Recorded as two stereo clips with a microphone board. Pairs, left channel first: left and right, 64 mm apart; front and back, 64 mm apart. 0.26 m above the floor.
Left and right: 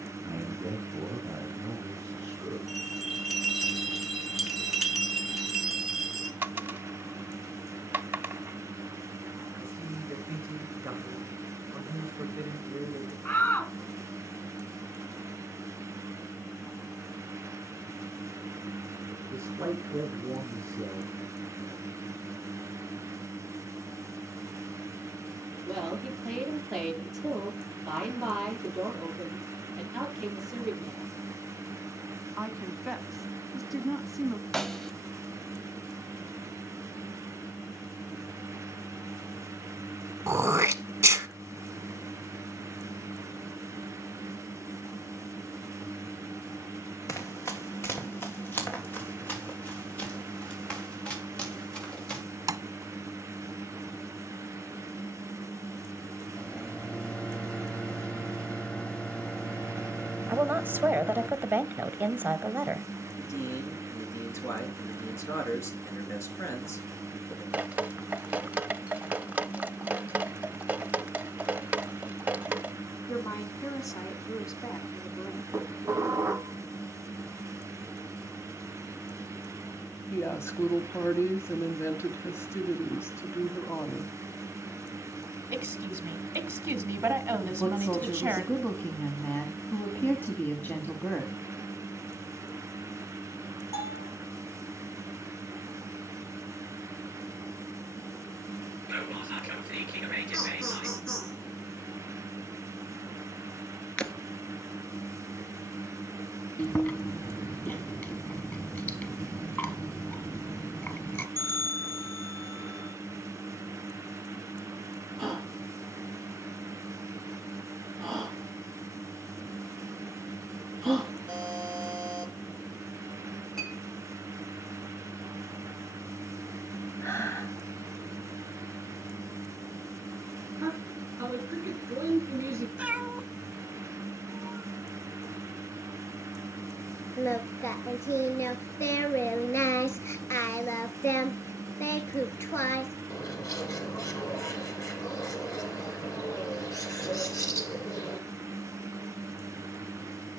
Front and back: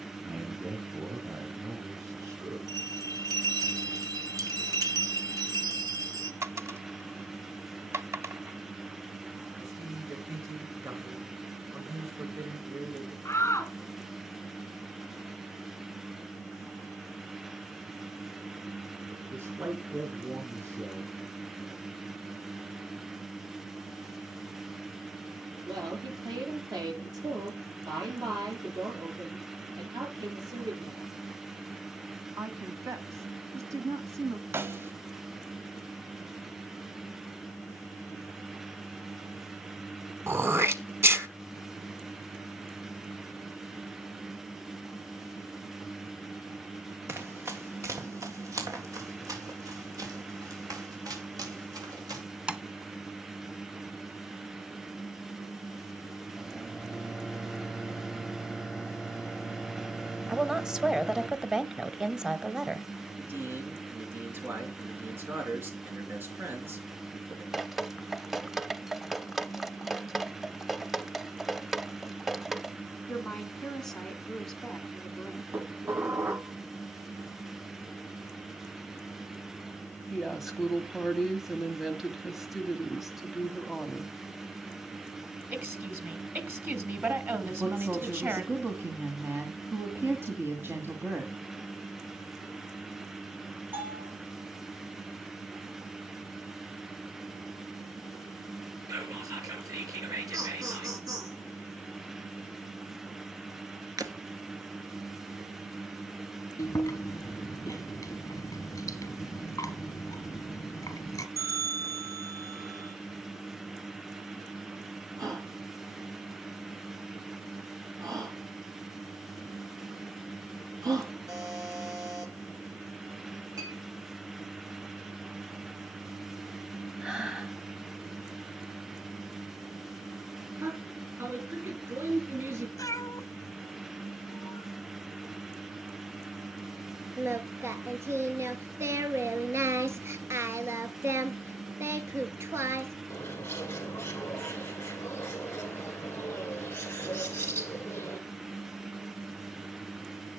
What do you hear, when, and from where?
0.2 s a man speaking: 125° right, 2.5 m; by 2.6 s 155° right, 4 m
2.7 s a bell: straight behind, 1.5 m
6.4 s a dropped coin: 145° right, 0.7 m
9.6 s a man speaking: 145° right, 3 m
13.2 s a shout: 45° left, 3 m
19.3 s a man speaking: 135° right, 4 m
25.7 s a woman speaking: 175° right, 6.5 m
32.4 s a woman speaking: straight behind, 1.9 m
34.5 s a snare drum: 165° left, 0.6 m
40.3 s throat clearing: 135° right, 0.8 m
47.1 s running footsteps: 130° left, 3 m; by 52.2 s 165° left, 7 m
52.5 s tapping: 105° right, 0.6 m
56.4 s a microwave: 110° left, 1.0 m
60.3 s a woman speaking: 110° right, 1.0 m
63.2 s a man speaking: 130° left, 4.5 m
67.5 s dripping: 100° right, 0.6 m
73.1 s a woman speaking: 80° left, 2.5 m
75.5 s dishes clattering: 145° right, 5.5 m
80.1 s a woman speaking: 95° left, 1.2 m
85.5 s a woman speaking: 135° right, 2 m
87.5 s a woman speaking: 140° left, 2 m
93.7 s a bell: 120° left, 6.5 m
98.9 s whispering: 160° right, 5 m
100.3 s laughter: 165° left, 4 m
104.0 s breaking glass: 160° left, 1.6 m
106.6 s chewing: 35° left, 1.6 m
111.4 s a bell: 145° left, 6.5 m
115.2 s a gasp: 175° left, 8.5 m
121.3 s a buzzer: 160° right, 7 m
123.6 s a clink: 170° left, 7 m
127.0 s breathing: 105° left, 1.6 m
130.6 s a woman speaking: 140° right, 5 m
132.8 s a cat meowing: 25° right, 0.5 m
137.2 s singing: 135° left, 1.5 m
143.1 s a bird: 55° left, 2 m